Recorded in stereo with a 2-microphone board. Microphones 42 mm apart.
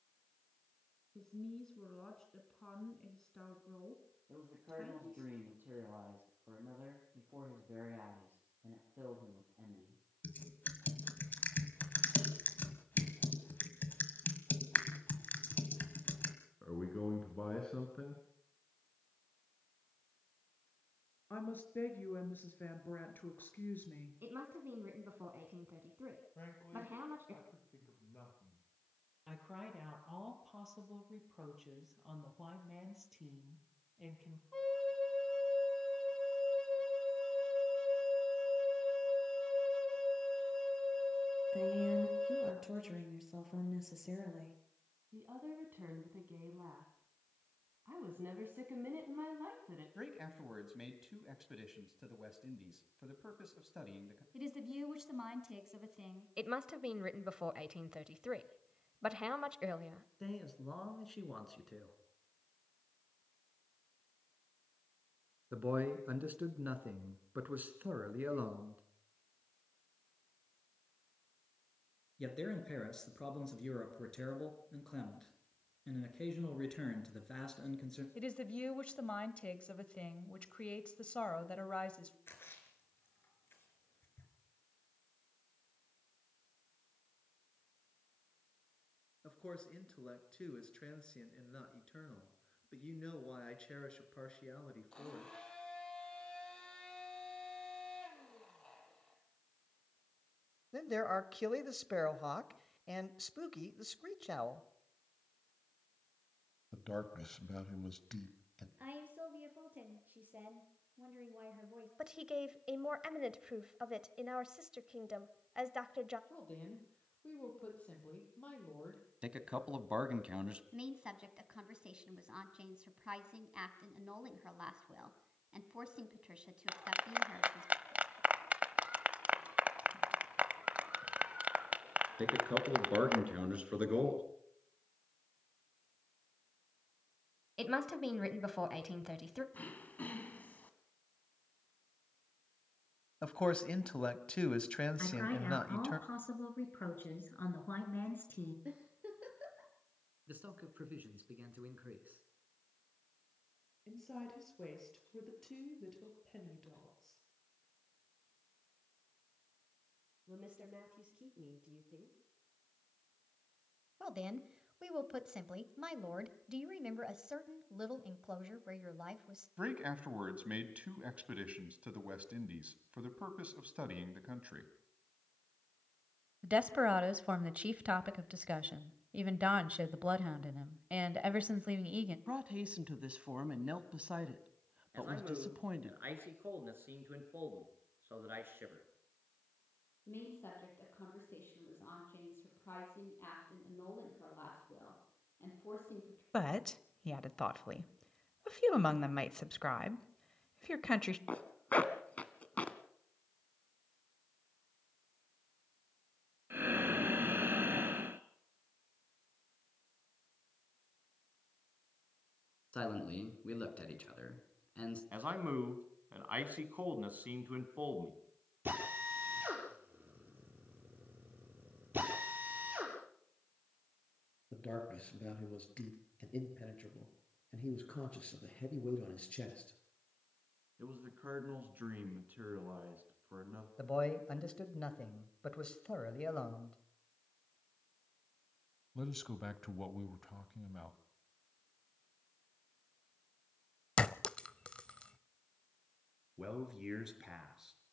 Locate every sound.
1.1 s a woman speaking: 15° left (ahead or behind), 3 m
4.3 s a man speaking: 40° right (ahead or behind), 6.5 m
10.2 s typing on a keyboard: 50° left (ahead or behind), 1.7 m
16.6 s a man speaking: 20° left (ahead or behind), 3.5 m
21.3 s a woman speaking: 55° left (ahead or behind), 4 m
24.2 s a woman speaking: 65° right (ahead or behind), 2.5 m
26.4 s a man speaking: 55° left (ahead or behind), 8.5 m
29.3 s a woman speaking: 5° right (ahead or behind), 6.5 m
34.5 s a flute: 20° left (ahead or behind), 2.5 m
41.5 s a woman speaking: 5° right (ahead or behind), 4.5 m
45.1 s a woman speaking: 60° right (ahead or behind), 2.5 m
50.0 s a man speaking: 10° right (ahead or behind), 2 m
54.3 s a woman speaking: 10° right (ahead or behind), 2.5 m
56.4 s a woman speaking: 20° right (ahead or behind), 1.0 m
60.2 s a man speaking: 5° left (ahead or behind), 3.5 m
65.5 s a man speaking: 45° right (ahead or behind), 2.5 m
72.2 s a man speaking: 15° left (ahead or behind), 3.5 m
78.2 s a woman speaking: 30° left (ahead or behind), 1.4 m
82.3 s a splash: 75° left (ahead or behind), 4 m
89.2 s a man speaking: 20° left (ahead or behind), 4 m
94.9 s a blender: 20° left (ahead or behind), 4.5 m
100.7 s a man speaking: centre (ahead or behind), 1.0 m
106.7 s a man speaking: 5° left (ahead or behind), 1.8 m
108.8 s a woman speaking: 45° right (ahead or behind), 5.5 m
112.0 s a woman speaking: 20° right (ahead or behind), 1.1 m
116.3 s a woman speaking: 40° left (ahead or behind), 7.5 m
119.2 s a man speaking: 30° right (ahead or behind), 1.7 m
120.7 s a woman speaking: 25° right (ahead or behind), 2.5 m
126.7 s a clap: 40° right (ahead or behind), 0.9 m
132.2 s a man speaking: 35° right (ahead or behind), 4 m
137.6 s a woman speaking: 5° right (ahead or behind), 1.9 m
139.5 s throat clearing: 45° left (ahead or behind), 1.7 m
143.2 s a man speaking: 30° left (ahead or behind), 1.4 m
145.0 s a woman speaking: 60° left (ahead or behind), 4 m
148.7 s a giggle: 35° right (ahead or behind), 4.5 m
150.3 s a man speaking: 45° right (ahead or behind), 3 m
153.9 s a woman speaking: 10° left (ahead or behind), 6.5 m
160.3 s a woman speaking: 30° right (ahead or behind), 5 m
164.0 s a woman speaking: 20° right (ahead or behind), 1.3 m
169.6 s a man speaking: 35° right (ahead or behind), 2 m
176.4 s a woman speaking: 35° right (ahead or behind), 1.1 m
182.3 s a woman speaking: 30° right (ahead or behind), 1.5 m
184.9 s a man speaking: 70° right (ahead or behind), 4.5 m
190.1 s a woman speaking: 70° left (ahead or behind), 9.5 m
196.3 s a woman speaking: 15° left (ahead or behind), 0.9 m
201.3 s a zipper: 35° left (ahead or behind), 1.3 m
206.5 s breathing: 70° right (ahead or behind), 1.0 m
212.7 s a man speaking: 35° left (ahead or behind), 3.5 m
215.1 s a man speaking: 45° right (ahead or behind), 2.5 m
218.7 s a drill: 55° right (ahead or behind), 6.5 m
224.5 s a man speaking: 35° left (ahead or behind), 5.5 m
230.8 s a man speaking: 50° right (ahead or behind), 4 m
233.8 s a man speaking: 25° left (ahead or behind), 1.5 m
238.9 s a man speaking: 5° left (ahead or behind), 1.3 m
244.0 s a clink: 30° left (ahead or behind), 0.6 m
246.4 s a man speaking: 15° right (ahead or behind), 4.5 m